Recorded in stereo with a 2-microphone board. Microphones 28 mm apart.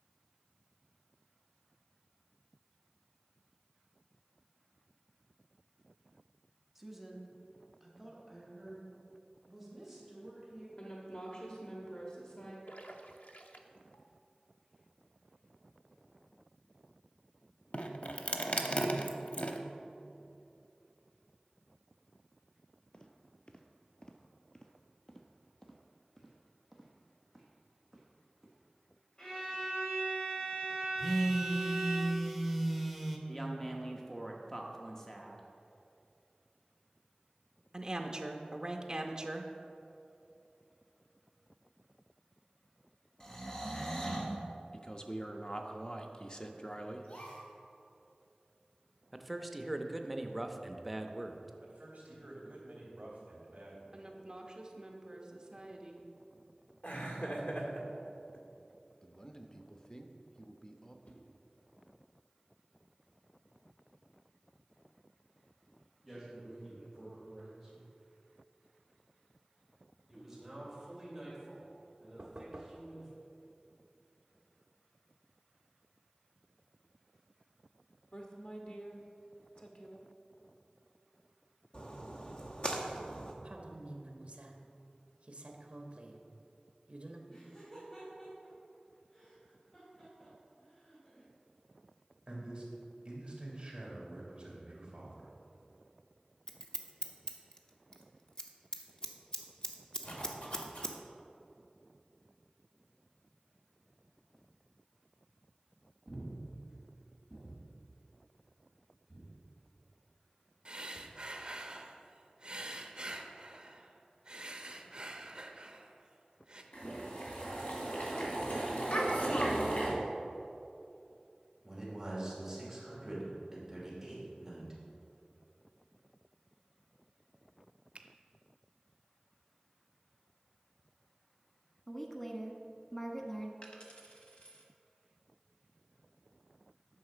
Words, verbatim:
Susan, I thought I heard, was Miss Stewart here? An obnoxious member of society. The young man leaned forward, thoughtful and sad. An amateur, a rank amateur. Because we are not alike, he said dryly. At first he heard a good many rough and bad words. At first he heard a good many rough and bad words. An obnoxious member of society. The London people think he will be up. Yes, we need for friends. It was now fully nightfall, and a thick humid. Bertha, my dear, tequila. Pardon me, mademoiselle, he said coldly. You do not. And this indistinct shadow represented your father. A week later, Margaret learned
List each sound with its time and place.
6.8 s a woman speaking: 5° right (ahead or behind), 1.1 m; by 10.7 s centre (ahead or behind), 3.5 m
10.8 s a woman speaking: 60° left (ahead or behind), 1.1 m
12.7 s a splash: 75° left (ahead or behind), 0.7 m
17.7 s dripping: 55° left (ahead or behind), 0.7 m
22.9 s footsteps: 40° left (ahead or behind), 0.9 m; by 28.6 s 5° right (ahead or behind), 2.5 m
29.2 s a violin: 25° left (ahead or behind), 2.5 m
31.0 s a phone buzzing: centre (ahead or behind), 0.9 m
33.3 s a woman speaking: 20° left (ahead or behind), 0.9 m
37.7 s a man speaking: 25° right (ahead or behind), 0.5 m
43.2 s snoring: 25° left (ahead or behind), 1.3 m
44.7 s a man speaking: 35° left (ahead or behind), 0.7 m
47.0 s a gasp: 65° left (ahead or behind), 2 m
49.1 s a man speaking: centre (ahead or behind), 0.6 m
51.6 s a man speaking: 60° right (ahead or behind), 2.5 m
53.9 s a woman speaking: 25° right (ahead or behind), 1.1 m
56.8 s laughter: 70° left (ahead or behind), 1.9 m
59.0 s a man speaking: 30° left (ahead or behind), 0.7 m
61.0 s a whoosh: 60° left (ahead or behind), 1.1 m
66.0 s a man speaking: 15° left (ahead or behind), 3 m
70.1 s a man speaking: 5° right (ahead or behind), 3.5 m
72.2 s knocking: 60° right (ahead or behind), 1.1 m
78.1 s a woman speaking: 50° left (ahead or behind), 0.9 m
81.7 s a splash: 40° left (ahead or behind), 1.0 m
83.4 s a woman speaking: 45° right (ahead or behind), 1.0 m
87.3 s laughter: 30° left (ahead or behind), 3.5 m
92.3 s a man speaking: 35° right (ahead or behind), 2.5 m
96.5 s scissors: 30° left (ahead or behind), 0.8 m
100.0 s a zipper: 60° left (ahead or behind), 1.6 m
106.1 s breathing: 5° right (ahead or behind), 1.8 m
110.7 s breathing: 35° right (ahead or behind), 0.7 m
116.7 s boiling: 75° left (ahead or behind), 2.5 m
118.9 s a child speaking: 65° left (ahead or behind), 1.8 m
121.6 s a man speaking: 15° right (ahead or behind), 3 m
128.0 s a finger snap: 40° right (ahead or behind), 0.6 m
131.9 s a woman speaking: 15° left (ahead or behind), 1.0 m
133.6 s a dropped coin: 45° left (ahead or behind), 1.1 m